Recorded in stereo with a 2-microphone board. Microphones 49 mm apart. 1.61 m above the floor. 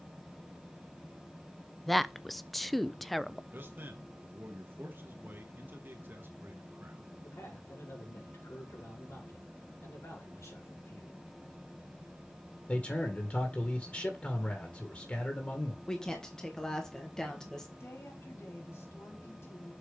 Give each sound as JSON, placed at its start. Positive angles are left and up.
{"t": 1.9, "sound": "a woman speaking", "side_deg": 5, "distance_m": 0.5}
{"t": 3.5, "sound": "a man speaking", "side_deg": -45, "distance_m": 2.0}
{"t": 7.2, "sound": "a man speaking", "side_deg": 80, "distance_m": 4.0}
{"t": 12.7, "sound": "a man speaking", "side_deg": 35, "distance_m": 1.7}
{"t": 15.9, "sound": "a woman speaking", "side_deg": 10, "distance_m": 1.6}
{"t": 17.8, "sound": "a woman speaking", "side_deg": 65, "distance_m": 4.5}